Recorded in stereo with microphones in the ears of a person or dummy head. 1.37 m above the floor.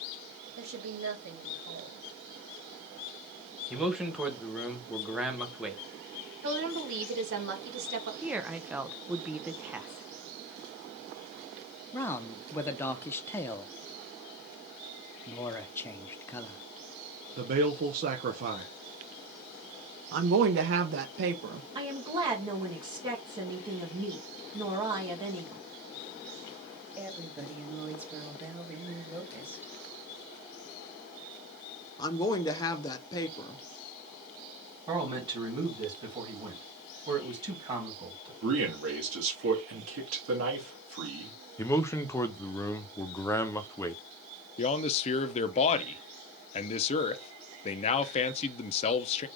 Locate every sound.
0.6 s a woman speaking: 85° right, 2 m
3.7 s a man speaking: 10° right (ahead or behind), 1.3 m
6.4 s a woman speaking: 65° right (ahead or behind), 1.6 m
8.2 s a woman speaking: 15° right (ahead or behind), 0.6 m
11.9 s a man speaking: 20° left (ahead or behind), 0.7 m
17.4 s a man speaking: 45° right (ahead or behind), 0.7 m
20.1 s a woman speaking: 65° right (ahead or behind), 1.0 m
21.8 s a woman speaking: 30° right (ahead or behind), 2.0 m
27.0 s a woman speaking: 5° right (ahead or behind), 1.5 m
32.0 s a woman speaking: 25° left (ahead or behind), 0.8 m
34.9 s a man speaking: 30° right (ahead or behind), 3 m
38.4 s a man speaking: 80° right, 1.9 m
41.6 s a man speaking: 10° left (ahead or behind), 0.6 m
44.6 s a man speaking: 45° left (ahead or behind), 0.7 m